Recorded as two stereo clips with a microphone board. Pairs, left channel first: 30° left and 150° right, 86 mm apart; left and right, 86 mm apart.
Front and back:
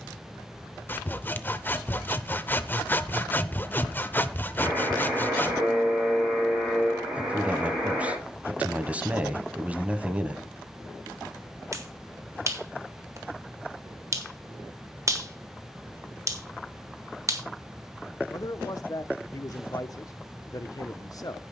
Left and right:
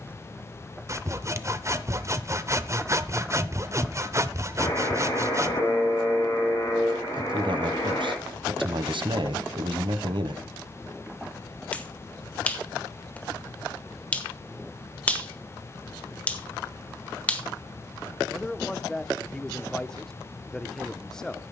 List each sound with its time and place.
0.9 s sawing: 35° right, 0.6 m
4.6 s a buzzer: 125° left, 9 m
7.1 s a man speaking: 75° right, 1.3 m
11.7 s a finger snap: 160° left, 1.2 m
18.3 s a man speaking: 10° left, 0.8 m